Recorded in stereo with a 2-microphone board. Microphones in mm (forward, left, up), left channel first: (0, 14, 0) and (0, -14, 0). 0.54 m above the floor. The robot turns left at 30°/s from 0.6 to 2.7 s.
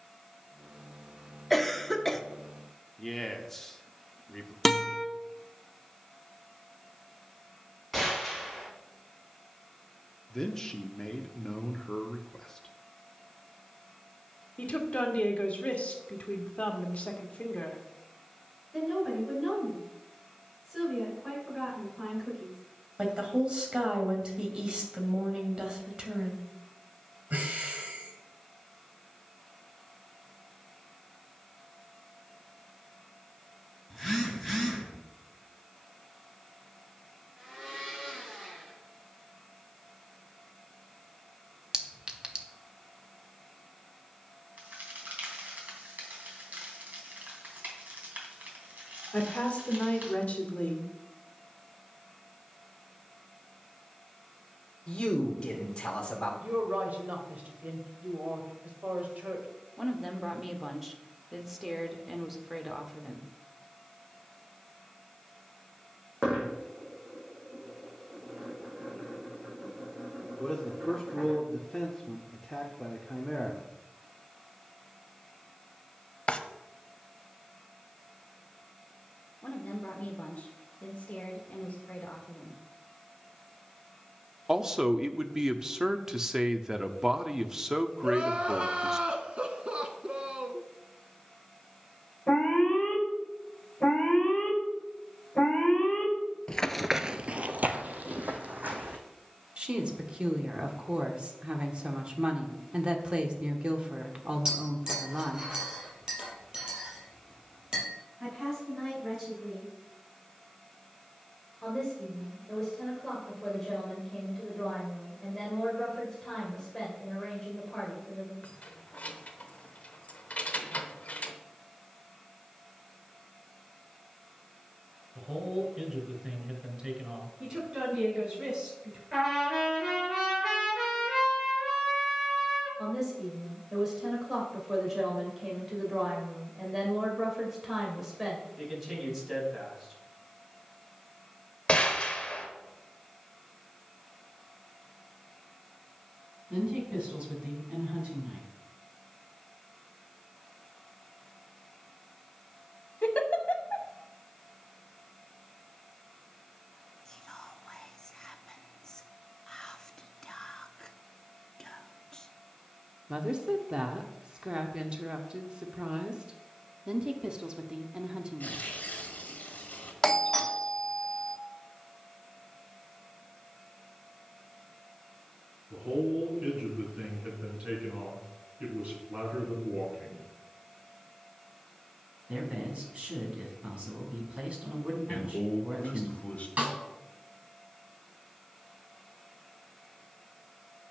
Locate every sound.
1.5 s a cough: centre (ahead or behind), 0.8 m; by 2.2 s 10° left (ahead or behind), 0.8 m
3.0 s a man speaking: 10° left (ahead or behind), 1.0 m
4.7 s a guitar: 5° left (ahead or behind), 0.7 m
7.9 s a gunshot: centre (ahead or behind), 4.5 m
10.3 s a man speaking: 15° left (ahead or behind), 0.7 m
14.6 s a woman speaking: 50° left (ahead or behind), 1.5 m
18.7 s a woman speaking: 5° right (ahead or behind), 5.5 m
23.0 s a woman speaking: 30° right (ahead or behind), 2.5 m
27.3 s breathing: 80° right, 1.8 m
33.9 s a phone buzzing: 5° right (ahead or behind), 3.5 m
37.4 s a blender: 15° right (ahead or behind), 4 m
41.7 s a clink: 35° right (ahead or behind), 1.0 m
44.6 s a crack: 70° right (ahead or behind), 3 m
49.1 s a woman speaking: 50° left (ahead or behind), 1.9 m
54.9 s a man speaking: 35° left (ahead or behind), 1.7 m
56.4 s a woman speaking: 70° right (ahead or behind), 2.0 m
59.8 s a woman speaking: 5° right (ahead or behind), 1.2 m
66.2 s a dropped coin: 30° right (ahead or behind), 3.5 m
70.4 s a man speaking: 10° left (ahead or behind), 1.0 m
76.3 s a drawer: 45° left (ahead or behind), 0.7 m
79.4 s a woman speaking: 55° left (ahead or behind), 1.3 m
84.5 s a man speaking: 20° right (ahead or behind), 0.7 m
88.0 s crying: 45° right (ahead or behind), 1.1 m
92.3 s an alarm: 35° left (ahead or behind), 3 m
96.5 s running footsteps: 30° left (ahead or behind), 0.6 m; by 99.0 s 75° right (ahead or behind), 2 m
99.6 s a woman speaking: 40° right (ahead or behind), 1.4 m
104.5 s tapping: 25° right (ahead or behind), 4 m
108.2 s a woman speaking: 15° right (ahead or behind), 4.5 m
111.6 s a woman speaking: 15° left (ahead or behind), 2.5 m
118.4 s keys jangling: 60° left (ahead or behind), 1.0 m
125.2 s a man speaking: 25° right (ahead or behind), 2.5 m
127.4 s a woman speaking: 30° right (ahead or behind), 5 m
129.1 s a trumpet: 5° right (ahead or behind), 5 m
132.8 s a woman speaking: 10° right (ahead or behind), 2.5 m
138.6 s a man speaking: 10° right (ahead or behind), 4.5 m
141.7 s a gunshot: 40° left (ahead or behind), 1.7 m
146.5 s a woman speaking: 35° right (ahead or behind), 4 m
153.0 s a giggle: 60° left (ahead or behind), 1.0 m
157.1 s whispering: 20° left (ahead or behind), 0.6 m
163.1 s a woman speaking: 35° right (ahead or behind), 0.9 m
166.9 s a woman speaking: 30° right (ahead or behind), 0.7 m
168.4 s tearing paper: 70° left (ahead or behind), 2 m
170.0 s a doorbell: 15° left (ahead or behind), 1.1 m
175.7 s a man speaking: 45° right (ahead or behind), 5 m
182.3 s a man speaking: 40° right (ahead or behind), 3.5 m
185.1 s a man speaking: 55° left (ahead or behind), 1.5 m
186.6 s a snare drum: 55° right (ahead or behind), 3.5 m